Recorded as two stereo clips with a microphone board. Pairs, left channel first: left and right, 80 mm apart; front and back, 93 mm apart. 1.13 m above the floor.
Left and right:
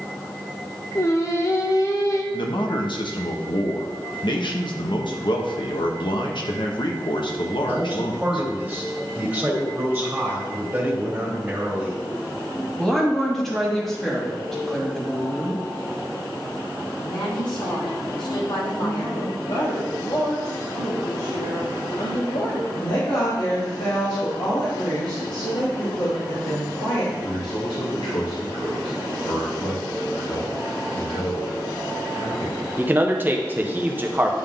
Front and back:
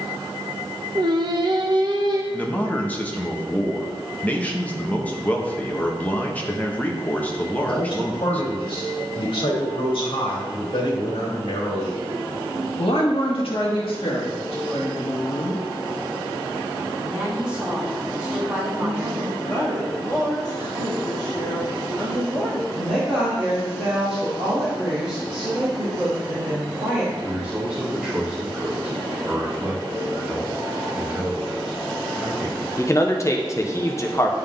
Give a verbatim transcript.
In a modern system of war, nations the most wealthy are obliged to have recourse to large sums. Also part of this, the excitement grows high, and the betting went on merrily. Well, I'm going to try the experiment, declared the balloon. Then he saw it, stood by the fire. That is large, nothing more. When they got there, the valves were all at roost, so they could look at them quietly. The results of the choice of goods are reflected in the health, intelligence. He can undertake to heave Jakar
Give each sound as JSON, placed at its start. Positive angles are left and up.
{"t": 0.9, "sound": "singing", "azimuth_deg": 140, "distance_m": 0.8}
{"t": 2.3, "sound": "a man speaking", "azimuth_deg": 75, "distance_m": 1.1}
{"t": 7.7, "sound": "a man speaking", "azimuth_deg": -15, "distance_m": 2.0}
{"t": 12.8, "sound": "a woman speaking", "azimuth_deg": 5, "distance_m": 2.0}
{"t": 17.0, "sound": "a woman speaking", "azimuth_deg": 100, "distance_m": 3.0}
{"t": 18.8, "sound": "a woman speaking", "azimuth_deg": 80, "distance_m": 1.6}
{"t": 22.7, "sound": "a woman speaking", "azimuth_deg": 95, "distance_m": 2.5}
{"t": 27.2, "sound": "a man speaking", "azimuth_deg": 105, "distance_m": 1.9}
{"t": 32.8, "sound": "a man speaking", "azimuth_deg": -35, "distance_m": 0.9}